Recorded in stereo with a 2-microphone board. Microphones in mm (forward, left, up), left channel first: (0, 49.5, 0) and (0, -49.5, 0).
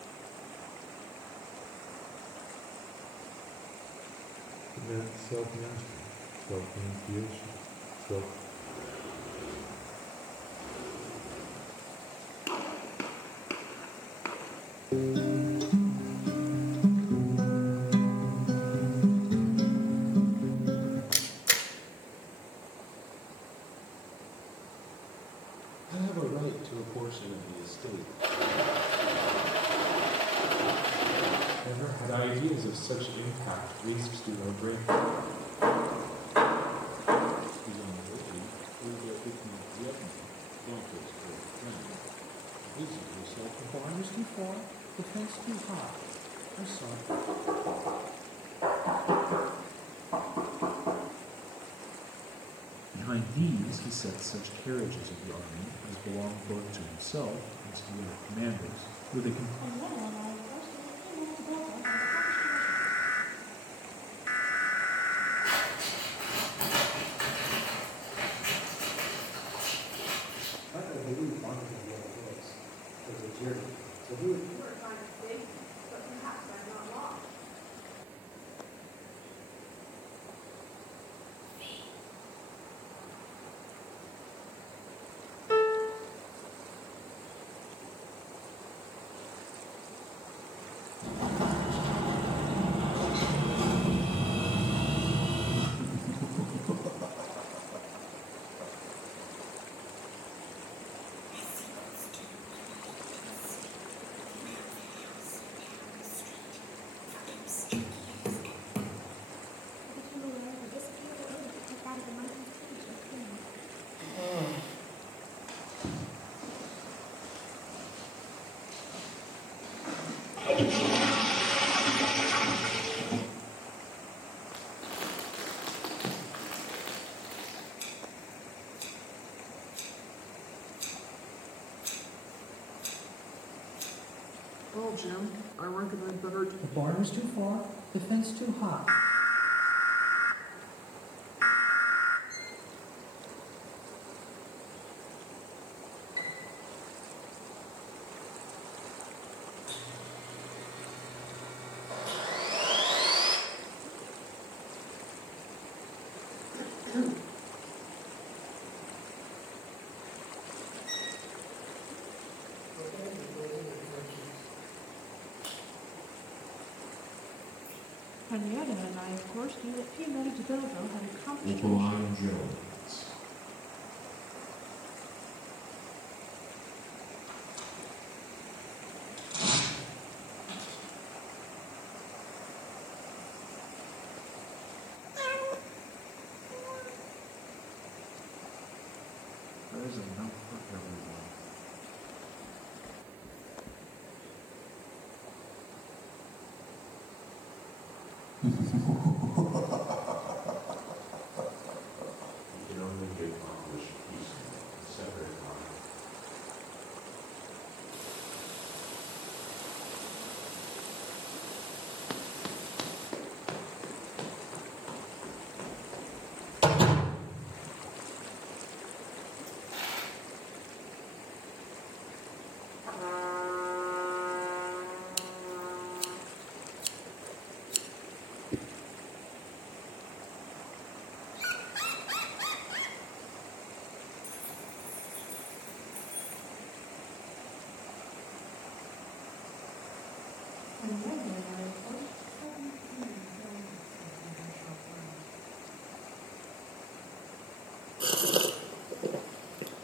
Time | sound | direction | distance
4.8 | a man speaking | centre (ahead or behind) | 2.5 m
8.4 | a sliding door | 5° right (ahead or behind) | 8 m
12.5 | a gunshot | 25° left (ahead or behind) | 0.9 m
14.9 | a guitar | 55° right (ahead or behind) | 1.0 m
21.1 | a camera shutter | 15° left (ahead or behind) | 1.3 m
25.9 | a man speaking | 60° right (ahead or behind) | 2.5 m
28.2 | a rattle | 85° right | 4.5 m
31.6 | a man speaking | 50° right (ahead or behind) | 3.5 m
34.9 | hammering | centre (ahead or behind) | 7.5 m
37.6 | a man speaking | 55° right (ahead or behind) | 2.0 m
43.6 | a man speaking | 55° right (ahead or behind) | 2.0 m
47.1 | knocking | 50° right (ahead or behind) | 1.9 m
52.9 | a man speaking | 30° right (ahead or behind) | 1.3 m
59.6 | a woman speaking | 50° right (ahead or behind) | 4.5 m
61.8 | an alarm | 15° left (ahead or behind) | 1.7 m
65.4 | scissors | 10° left (ahead or behind) | 6.5 m
70.7 | a man speaking | centre (ahead or behind) | 7 m
74.5 | a woman speaking | 10° right (ahead or behind) | 7 m
81.5 | whispering | 15° left (ahead or behind) | 3.5 m
85.5 | a piano | 25° left (ahead or behind) | 1.8 m
91.0 | an explosion | 90° right | 3.5 m
95.8 | laughter | 35° right (ahead or behind) | 1.6 m
101.3 | whispering | 5° right (ahead or behind) | 4 m
107.7 | knocking | 10° right (ahead or behind) | 2.5 m
109.9 | a woman speaking | 20° right (ahead or behind) | 1.8 m
114.0 | a cough | 10° right (ahead or behind) | 2.5 m
115.5 | a drawer | 5° left (ahead or behind) | 4.5 m
120.4 | a toilet flushing | 5° left (ahead or behind) | 1.0 m
124.5 | crumpling | 10° left (ahead or behind) | 3.5 m
127.8 | scissors | 15° right (ahead or behind) | 5 m
134.7 | a woman speaking | 30° left (ahead or behind) | 1.1 m
136.6 | a man speaking | 55° right (ahead or behind) | 2.5 m
138.9 | an alarm | 25° left (ahead or behind) | 0.8 m
142.3 | a violin | 75° right (ahead or behind) | 3.5 m
146.2 | a piano | 40° right (ahead or behind) | 3 m
149.7 | a buzzer | 20° left (ahead or behind) | 7.5 m
151.9 | sawing | 50° right (ahead or behind) | 2.5 m
156.5 | a cough | 30° right (ahead or behind) | 1.7 m
160.9 | a violin | 5° left (ahead or behind) | 1.7 m
162.8 | keys jangling | 20° right (ahead or behind) | 6.5 m
168.3 | a woman speaking | 5° right (ahead or behind) | 1.4 m
171.4 | a man speaking | 30° left (ahead or behind) | 3 m
177.3 | tearing paper | 50° right (ahead or behind) | 4 m
180.5 | a dropped coin | 20° left (ahead or behind) | 8.5 m
185.2 | a cat meowing | 35° right (ahead or behind) | 1.1 m
189.7 | a man speaking | 15° right (ahead or behind) | 1.3 m
192.0 | footsteps | 10° left (ahead or behind) | 1.8 m
198.4 | laughter | 55° right (ahead or behind) | 3.5 m
202.5 | a man speaking | 10° left (ahead or behind) | 7 m
207.9 | a hiss | 65° right (ahead or behind) | 4 m
212.1 | running footsteps | centre (ahead or behind) | 1.5 m
215.2 | footsteps | centre (ahead or behind) | 6 m
216.6 | a door slam | 60° right (ahead or behind) | 3.5 m
219.5 | a dropped coin | 30° right (ahead or behind) | 3.5 m
222.8 | a trumpet | 35° right (ahead or behind) | 2 m
225.2 | scissors | 60° right (ahead or behind) | 0.5 m
228.5 | a whoosh | 35° right (ahead or behind) | 0.6 m
231.3 | a squeak | 35° left (ahead or behind) | 1.2 m
234.2 | keys jangling | 20° left (ahead or behind) | 8 m
240.8 | a woman speaking | 25° left (ahead or behind) | 6.5 m
242.2 | a woman speaking | centre (ahead or behind) | 9 m
248.0 | a gasp | 60° right (ahead or behind) | 0.8 m